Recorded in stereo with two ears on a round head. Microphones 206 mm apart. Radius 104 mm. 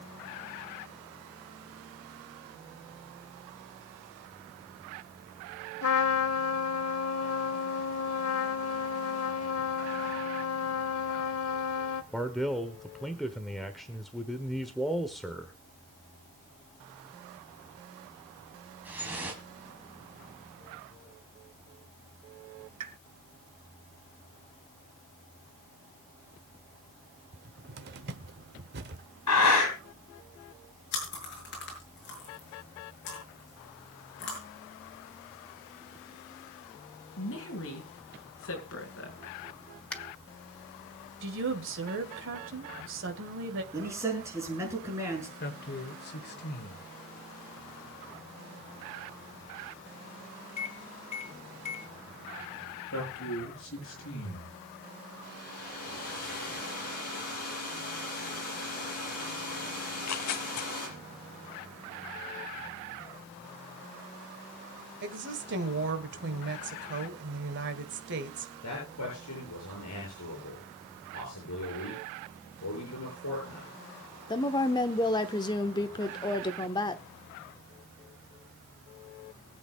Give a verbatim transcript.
Bardell, the plaintiff in the action, is within these walls, sir. Mary, said Bertha. Did you observe, Captain, suddenly that... Let me send his mental commands. Chapter sixteen. Chapter sixteen. Existing war between Mexico and the United States. That question was unanswerable. Possibly a week, or even a fortnight. Some of our men will, I presume, be put hors de combat.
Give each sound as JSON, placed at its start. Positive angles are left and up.
{"t": 5.8, "sound": "a trumpet", "side_deg": 65, "distance_m": 0.8}
{"t": 12.1, "sound": "a man speaking", "side_deg": 0, "distance_m": 1.3}
{"t": 18.9, "sound": "dripping", "side_deg": -10, "distance_m": 3.0}
{"t": 22.8, "sound": "a pop", "side_deg": -80, "distance_m": 3.0}
{"t": 27.3, "sound": "a cupboard door", "side_deg": -50, "distance_m": 1.4}
{"t": 29.3, "sound": "breathing", "side_deg": 75, "distance_m": 4.5}
{"t": 30.9, "sound": "chewing", "side_deg": 50, "distance_m": 7.0}
{"t": 37.2, "sound": "a woman speaking", "side_deg": 55, "distance_m": 5.0}
{"t": 39.9, "sound": "a finger snap", "side_deg": 5, "distance_m": 1.6}
{"t": 41.2, "sound": "a woman speaking", "side_deg": -60, "distance_m": 2.0}
{"t": 43.7, "sound": "a man speaking", "side_deg": -15, "distance_m": 6.0}
{"t": 45.4, "sound": "a man speaking", "side_deg": 45, "distance_m": 2.0}
{"t": 50.6, "sound": "a microwave", "side_deg": 25, "distance_m": 1.0}
{"t": 52.9, "sound": "a man speaking", "side_deg": 55, "distance_m": 8.5}
{"t": 55.2, "sound": "a hair dryer", "side_deg": 40, "distance_m": 7.0}
{"t": 59.9, "sound": "tearing paper", "side_deg": 75, "distance_m": 1.1}
{"t": 65.0, "sound": "a woman speaking", "side_deg": -50, "distance_m": 1.9}
{"t": 68.6, "sound": "a man speaking", "side_deg": 65, "distance_m": 7.0}
{"t": 74.3, "sound": "a woman speaking", "side_deg": 20, "distance_m": 0.9}